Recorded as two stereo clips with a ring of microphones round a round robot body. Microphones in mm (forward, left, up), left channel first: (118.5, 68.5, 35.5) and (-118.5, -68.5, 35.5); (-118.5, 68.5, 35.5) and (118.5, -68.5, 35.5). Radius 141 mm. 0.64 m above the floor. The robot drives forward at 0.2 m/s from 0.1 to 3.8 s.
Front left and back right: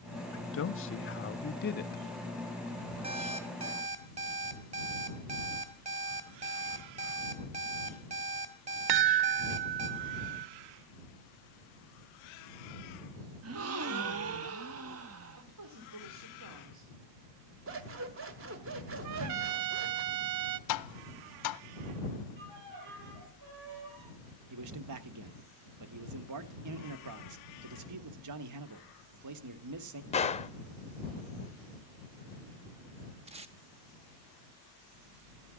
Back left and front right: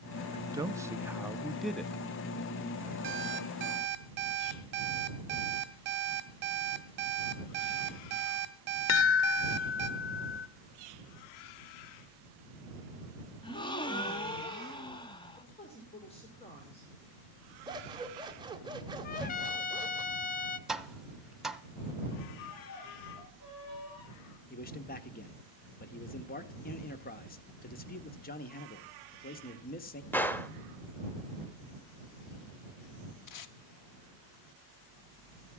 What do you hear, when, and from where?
0.3 s a man speaking: 40° left, 0.9 m; by 2.0 s 70° left, 0.8 m
3.0 s an alarm clock: 80° right, 1.8 m; by 9.9 s 85° right, 1.8 m
8.9 s a chime: 165° right, 0.8 m
13.4 s a gasp: 140° right, 1.1 m
15.4 s a woman speaking: 140° right, 3 m
17.7 s scissors: 105° right, 1.8 m
19.0 s a trumpet: 155° right, 0.7 m
20.7 s tapping: 60° left, 0.8 m
22.4 s a violin: 165° right, 5.5 m
24.5 s a man speaking: 155° right, 1.5 m
30.1 s a gunshot: 70° left, 0.9 m
33.3 s tape being pulled: 140° left, 1.1 m